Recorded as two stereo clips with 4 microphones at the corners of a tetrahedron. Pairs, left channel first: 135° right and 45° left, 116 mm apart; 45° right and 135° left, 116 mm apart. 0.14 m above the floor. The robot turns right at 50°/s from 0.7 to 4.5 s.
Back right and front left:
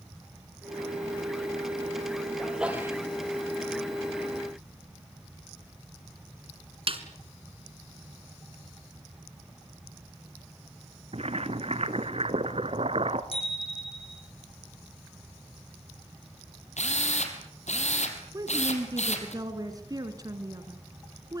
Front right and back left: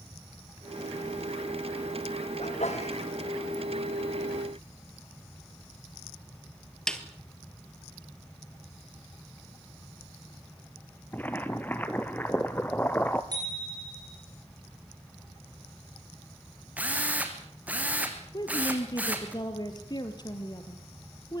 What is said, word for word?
Where's the main key that the Delaware Spear returned the other?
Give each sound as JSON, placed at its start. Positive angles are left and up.
{"t": 2.4, "sound": "a sneeze", "azimuth_deg": -50, "distance_m": 4.5}
{"t": 6.9, "sound": "a snare drum", "azimuth_deg": 35, "distance_m": 2.0}
{"t": 11.1, "sound": "boiling", "azimuth_deg": 25, "distance_m": 1.3}
{"t": 13.3, "sound": "a bicycle bell", "azimuth_deg": -170, "distance_m": 6.0}
{"t": 16.8, "sound": "a drill", "azimuth_deg": -150, "distance_m": 3.5}
{"t": 18.3, "sound": "a woman speaking", "azimuth_deg": -5, "distance_m": 2.0}